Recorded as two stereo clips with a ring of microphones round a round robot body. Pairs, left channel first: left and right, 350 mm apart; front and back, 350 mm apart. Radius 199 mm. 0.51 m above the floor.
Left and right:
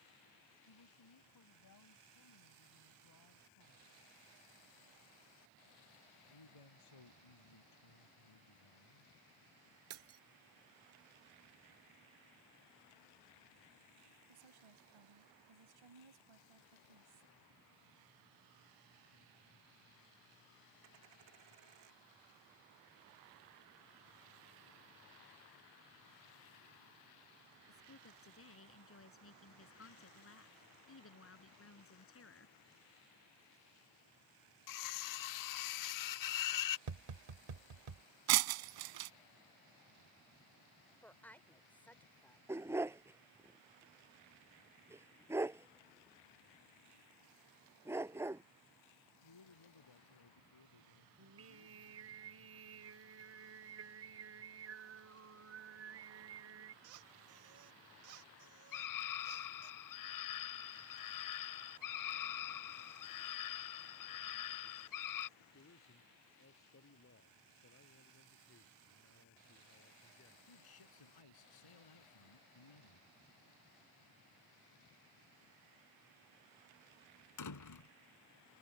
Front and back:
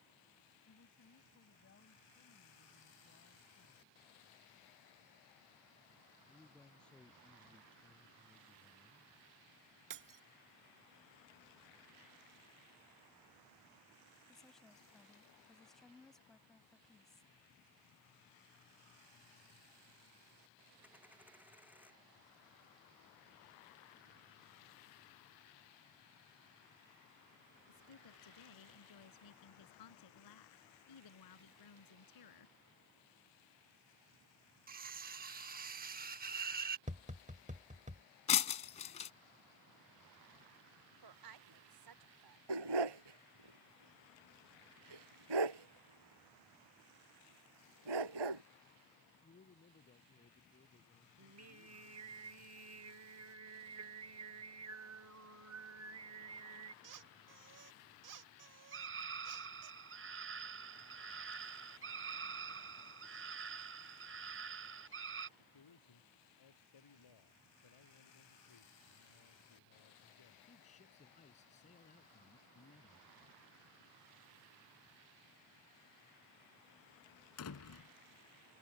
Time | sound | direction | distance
0.7 | a woman speaking | 60° left | ?
6.3 | a man speaking | 85° left | ?
9.9 | breaking glass | 145° right | ?
14.3 | a woman speaking | 90° right | ?
20.8 | a dropped coin | 95° right | ?
27.7 | a woman speaking | 40° left | ?
34.7 | cutlery clinking | 115° left | ?
36.9 | tapping | 110° right | ?
38.3 | breaking glass | 70° right | ?
41.0 | a woman speaking | 175° left | ?
42.5 | a dog barking | 175° right | ?
49.2 | a man speaking | 70° left | ?
51.2 | singing | 140° right | ?
56.8 | a squeak | 145° right | ?
58.7 | a scream | 125° left | ?
65.4 | a man speaking | 40° left | ?
70.5 | a man speaking | 75° left | ?
77.4 | a door slam | 55° left | ?